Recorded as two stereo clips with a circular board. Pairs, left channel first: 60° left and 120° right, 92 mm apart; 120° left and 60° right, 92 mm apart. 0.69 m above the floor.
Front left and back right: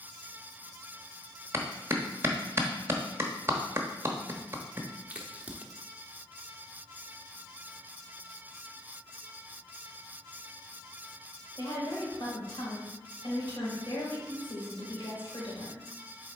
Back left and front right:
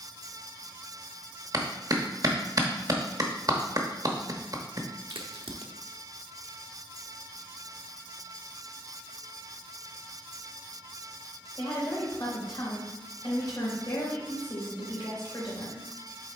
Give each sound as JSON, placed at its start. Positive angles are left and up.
{"t": 1.5, "sound": "a clap", "azimuth_deg": -75, "distance_m": 0.9}
{"t": 5.1, "sound": "a crack", "azimuth_deg": -45, "distance_m": 0.9}
{"t": 11.6, "sound": "a woman speaking", "azimuth_deg": 80, "distance_m": 3.0}